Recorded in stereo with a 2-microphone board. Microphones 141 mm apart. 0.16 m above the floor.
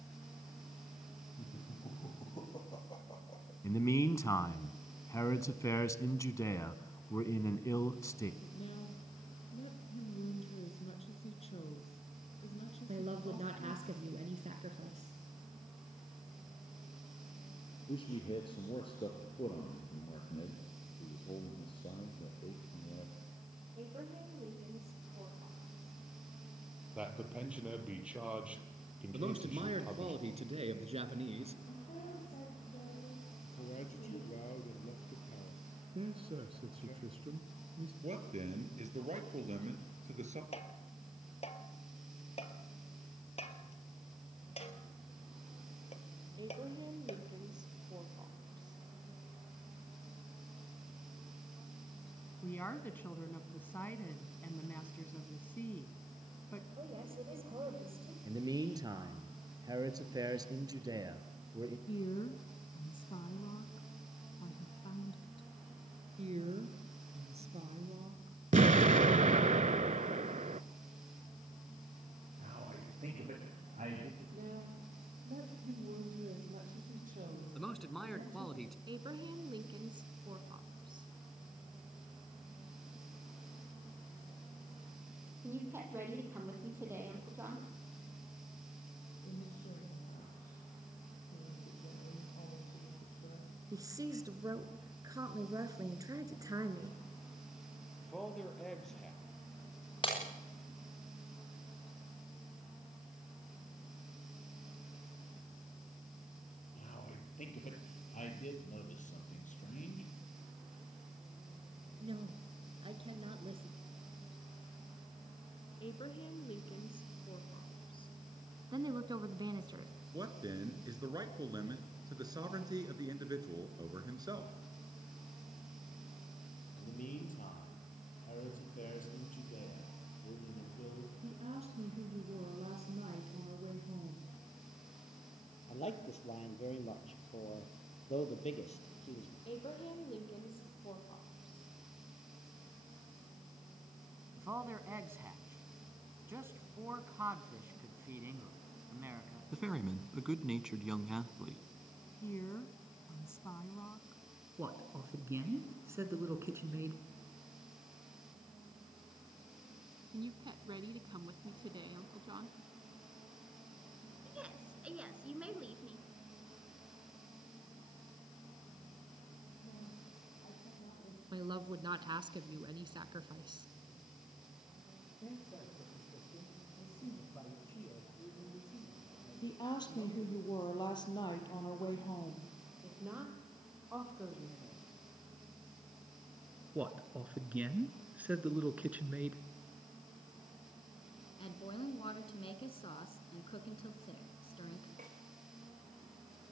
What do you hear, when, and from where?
1.4 s laughter: 30° left (ahead or behind), 6 m
3.6 s a man speaking: 20° left (ahead or behind), 1.1 m
8.4 s a woman speaking: 45° left (ahead or behind), 2.5 m
12.9 s a woman speaking: 55° right (ahead or behind), 1.8 m
17.9 s a man speaking: 40° left (ahead or behind), 3 m
23.8 s a woman speaking: 35° right (ahead or behind), 6.5 m
26.9 s a man speaking: 10° right (ahead or behind), 4 m
29.1 s a man speaking: 50° right (ahead or behind), 2.5 m
31.7 s a woman speaking: 60° left (ahead or behind), 9 m
33.4 s a man speaking: 55° left (ahead or behind), 3 m
36.0 s a man speaking: 45° right (ahead or behind), 1.6 m
38.0 s a man speaking: 55° right (ahead or behind), 3 m
40.5 s tapping: 50° left (ahead or behind), 2 m
46.4 s a woman speaking: 30° right (ahead or behind), 3.5 m
52.4 s a woman speaking: 15° left (ahead or behind), 1.3 m
56.8 s a woman speaking: 40° right (ahead or behind), 9 m
58.2 s a man speaking: 30° right (ahead or behind), 2.5 m
61.9 s a woman speaking: 40° left (ahead or behind), 1.4 m
66.2 s a woman speaking: 50° right (ahead or behind), 2.5 m
68.5 s an explosion: 60° right (ahead or behind), 0.7 m
72.4 s a man speaking: 60° right (ahead or behind), 9.5 m
74.2 s a woman speaking: 75° right (ahead or behind), 8.5 m
77.5 s a man speaking: centre (ahead or behind), 1.8 m
78.9 s a woman speaking: 35° right (ahead or behind), 2 m
85.4 s a woman speaking: 15° right (ahead or behind), 6.5 m
89.2 s a woman speaking: 65° left (ahead or behind), 6 m
93.7 s a woman speaking: 25° right (ahead or behind), 2.5 m
98.0 s a man speaking: 5° left (ahead or behind), 4.5 m
100.0 s breaking glass: 35° left (ahead or behind), 9.5 m
106.8 s a man speaking: 60° left (ahead or behind), 5.5 m
112.0 s a woman speaking: 40° right (ahead or behind), 2.5 m
115.8 s a woman speaking: 40° left (ahead or behind), 2 m
118.7 s a woman speaking: 30° right (ahead or behind), 1.3 m
120.1 s a man speaking: 30° right (ahead or behind), 2.5 m
126.8 s a man speaking: 70° left (ahead or behind), 6 m
131.2 s a woman speaking: 50° right (ahead or behind), 2.5 m
135.7 s a man speaking: 50° left (ahead or behind), 3 m
139.4 s a woman speaking: 40° left (ahead or behind), 6 m
144.4 s a man speaking: 15° right (ahead or behind), 1.3 m
149.5 s a man speaking: 5° right (ahead or behind), 1.1 m
152.2 s a woman speaking: 20° left (ahead or behind), 1.1 m
154.6 s a man speaking: 20° right (ahead or behind), 2 m
160.1 s a woman speaking: 35° right (ahead or behind), 1.3 m
164.2 s a woman speaking: 10° right (ahead or behind), 2 m
169.6 s a woman speaking: 60° left (ahead or behind), 7 m
171.3 s a woman speaking: 35° right (ahead or behind), 1.5 m
175.2 s a man speaking: 15° left (ahead or behind), 7 m
179.4 s a woman speaking: 30° left (ahead or behind), 4.5 m
182.8 s a woman speaking: 10° right (ahead or behind), 5.5 m
186.8 s a man speaking: 10° right (ahead or behind), 1.6 m
191.4 s a woman speaking: 40° left (ahead or behind), 2 m
195.0 s a snare drum: 65° right (ahead or behind), 5 m